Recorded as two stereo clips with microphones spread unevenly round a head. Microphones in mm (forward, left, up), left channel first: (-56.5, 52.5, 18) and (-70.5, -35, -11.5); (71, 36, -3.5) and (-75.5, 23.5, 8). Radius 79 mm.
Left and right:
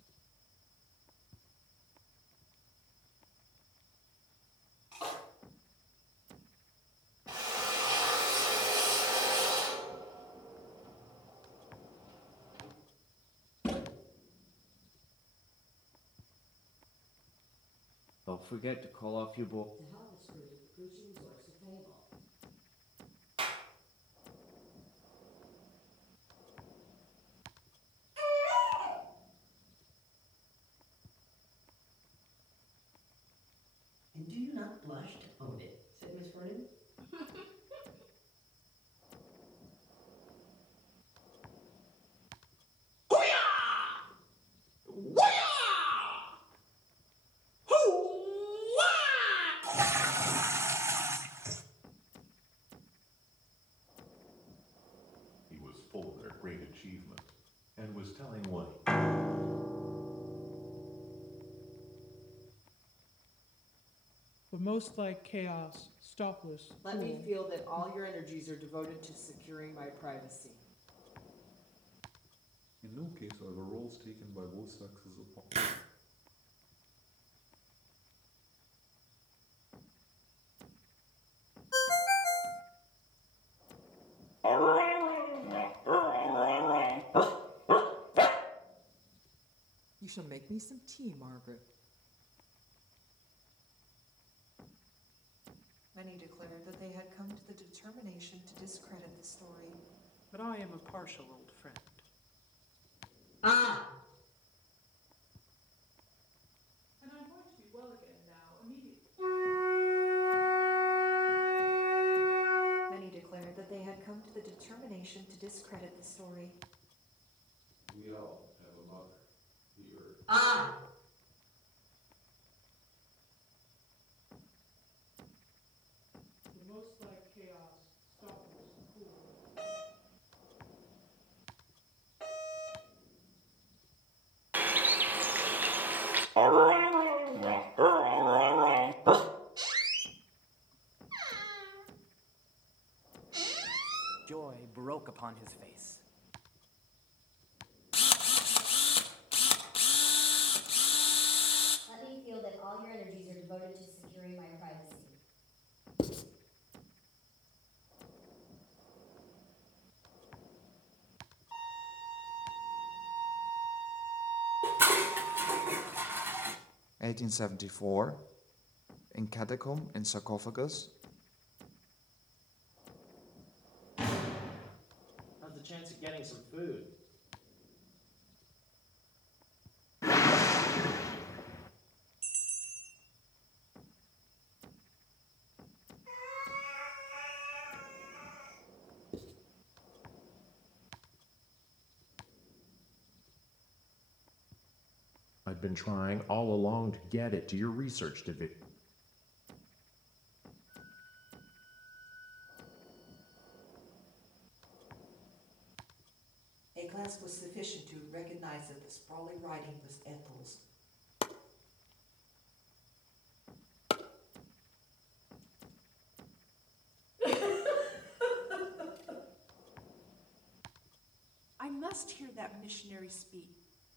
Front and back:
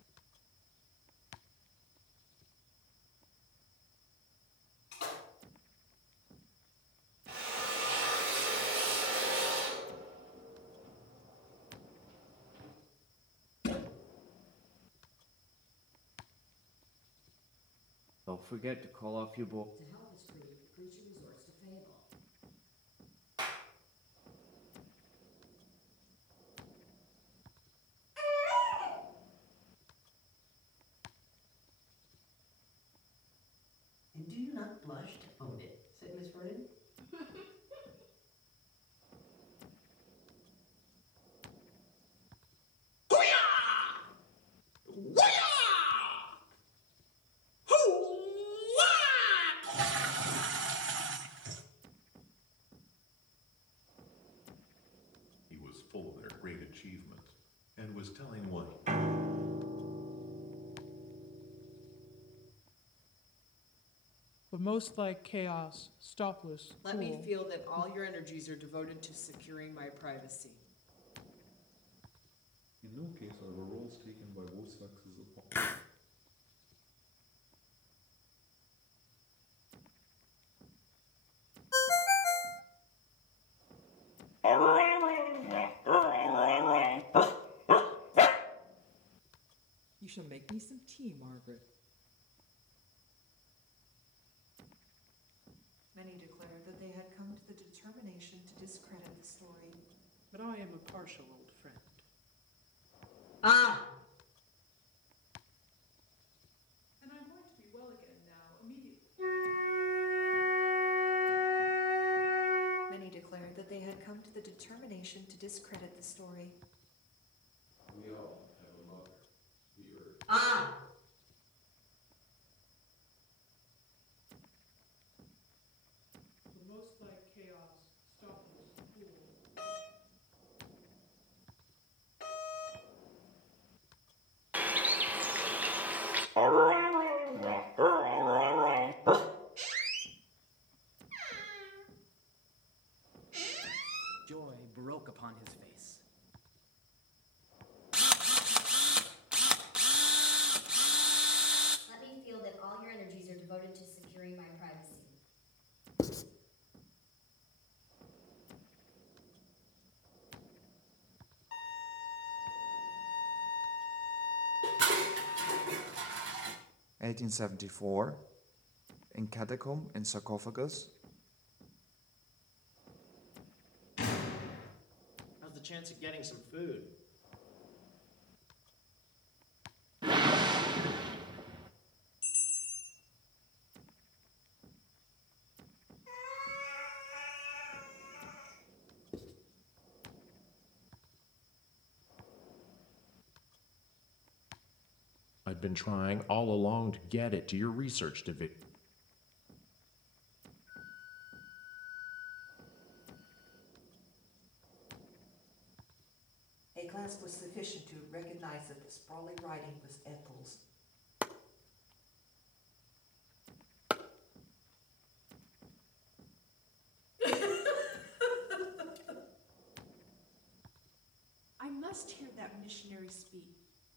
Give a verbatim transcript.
Don't forget to call off your board. To help us treat, Crucial resorts to Fable. And do you not blush to own it? Said Miss Vernon. Full of their great achievement, and was telling one. But most like chaos, stopless. Let cool. me feel that all your energies are devoted to securing my privacy. In no case are the roles taken by both sexes apart. You shall make me some tea, Margaret. Many declared that they had come to the determination to discredit the story. But I am a partial old friend. Ah! And I'm going to be well again now, immediately. Many declared that they had come to the determination to discredit the story. We all have a mother. The earth. Ah! The most like chaos, stopless, cool. Joy broke upon his face. Let me feel that all your energies are devoted to securing my privacy. eighteen seventy-four, in catacomb in sarcophagus. How's the chance of getting some food? I've been trying all along to get it to your research division. A glance was sufficient to recognize that the sprawling writing was Ethel's. I must hear that missionary speak.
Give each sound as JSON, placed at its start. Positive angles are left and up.
{"t": 4.9, "sound": "a splash", "azimuth_deg": -20, "distance_m": 8.5}
{"t": 7.3, "sound": "a drill", "azimuth_deg": -140, "distance_m": 5.0}
{"t": 13.6, "sound": "a thud", "azimuth_deg": 0, "distance_m": 9.0}
{"t": 18.3, "sound": "a man speaking", "azimuth_deg": 120, "distance_m": 0.9}
{"t": 19.8, "sound": "a woman speaking", "azimuth_deg": 0, "distance_m": 7.5}
{"t": 23.4, "sound": "a clap", "azimuth_deg": -105, "distance_m": 1.8}
{"t": 28.2, "sound": "a baby crying", "azimuth_deg": -85, "distance_m": 7.0}
{"t": 34.1, "sound": "a man speaking", "azimuth_deg": -65, "distance_m": 7.0}
{"t": 37.0, "sound": "laughter", "azimuth_deg": -110, "distance_m": 2.0}
{"t": 43.1, "sound": "a shout", "azimuth_deg": -10, "distance_m": 3.0}
{"t": 49.6, "sound": "a toilet flushing", "azimuth_deg": -160, "distance_m": 1.1}
{"t": 55.5, "sound": "a man speaking", "azimuth_deg": -15, "distance_m": 3.5}
{"t": 58.9, "sound": "a piano", "azimuth_deg": -175, "distance_m": 0.9}
{"t": 64.5, "sound": "a woman speaking", "azimuth_deg": 55, "distance_m": 0.6}
{"t": 66.8, "sound": "a woman speaking", "azimuth_deg": 0, "distance_m": 1.9}
{"t": 72.8, "sound": "a man speaking", "azimuth_deg": -140, "distance_m": 1.5}
{"t": 75.5, "sound": "a hiss", "azimuth_deg": -75, "distance_m": 0.6}
{"t": 81.7, "sound": "a ringtone", "azimuth_deg": 75, "distance_m": 0.7}
{"t": 84.4, "sound": "a dog barking", "azimuth_deg": 50, "distance_m": 0.8}
{"t": 90.0, "sound": "a woman speaking", "azimuth_deg": -125, "distance_m": 1.1}
{"t": 95.9, "sound": "a woman speaking", "azimuth_deg": -145, "distance_m": 4.0}
{"t": 100.3, "sound": "a woman speaking", "azimuth_deg": 155, "distance_m": 1.8}
{"t": 103.4, "sound": "a scream", "azimuth_deg": 45, "distance_m": 1.4}
{"t": 107.0, "sound": "a woman speaking", "azimuth_deg": -30, "distance_m": 4.0}
{"t": 109.2, "sound": "a flute", "azimuth_deg": -135, "distance_m": 5.0}
{"t": 112.9, "sound": "a woman speaking", "azimuth_deg": -20, "distance_m": 3.0}
{"t": 117.9, "sound": "a man speaking", "azimuth_deg": -55, "distance_m": 7.5}
{"t": 120.3, "sound": "a scream", "azimuth_deg": -120, "distance_m": 7.0}
{"t": 126.5, "sound": "a woman speaking", "azimuth_deg": -30, "distance_m": 7.5}
{"t": 129.6, "sound": "a doorbell", "azimuth_deg": -20, "distance_m": 2.0}
{"t": 134.5, "sound": "a bird", "azimuth_deg": -95, "distance_m": 0.6}
{"t": 136.4, "sound": "a dog barking", "azimuth_deg": -130, "distance_m": 0.7}
{"t": 139.6, "sound": "a squeak", "azimuth_deg": -145, "distance_m": 1.3}
{"t": 144.3, "sound": "a man speaking", "azimuth_deg": -160, "distance_m": 1.0}
{"t": 147.9, "sound": "a drill", "azimuth_deg": 100, "distance_m": 1.1}
{"t": 151.9, "sound": "a woman speaking", "azimuth_deg": 0, "distance_m": 4.0}
{"t": 156.0, "sound": "writing", "azimuth_deg": 75, "distance_m": 0.6}
{"t": 161.5, "sound": "a violin", "azimuth_deg": -15, "distance_m": 4.0}
{"t": 164.6, "sound": "dishes clattering", "azimuth_deg": -165, "distance_m": 1.5}
{"t": 167.0, "sound": "a man speaking", "azimuth_deg": 130, "distance_m": 0.6}
{"t": 174.0, "sound": "an explosion", "azimuth_deg": -15, "distance_m": 4.5}
{"t": 175.4, "sound": "a man speaking", "azimuth_deg": 5, "distance_m": 2.5}
{"t": 180.0, "sound": "a whoosh", "azimuth_deg": 140, "distance_m": 0.9}
{"t": 182.2, "sound": "a bell", "azimuth_deg": -60, "distance_m": 1.9}
{"t": 186.1, "sound": "a cat meowing", "azimuth_deg": -50, "distance_m": 4.0}
{"t": 189.1, "sound": "writing", "azimuth_deg": -85, "distance_m": 1.2}
{"t": 195.5, "sound": "a man speaking", "azimuth_deg": 15, "distance_m": 0.5}
{"t": 200.7, "sound": "a flute", "azimuth_deg": 5, "distance_m": 4.0}
{"t": 206.8, "sound": "a woman speaking", "azimuth_deg": -75, "distance_m": 5.5}
{"t": 211.2, "sound": "chopping", "azimuth_deg": 100, "distance_m": 0.6}
{"t": 217.2, "sound": "a giggle", "azimuth_deg": -5, "distance_m": 4.0}
{"t": 221.6, "sound": "a woman speaking", "azimuth_deg": -160, "distance_m": 2.5}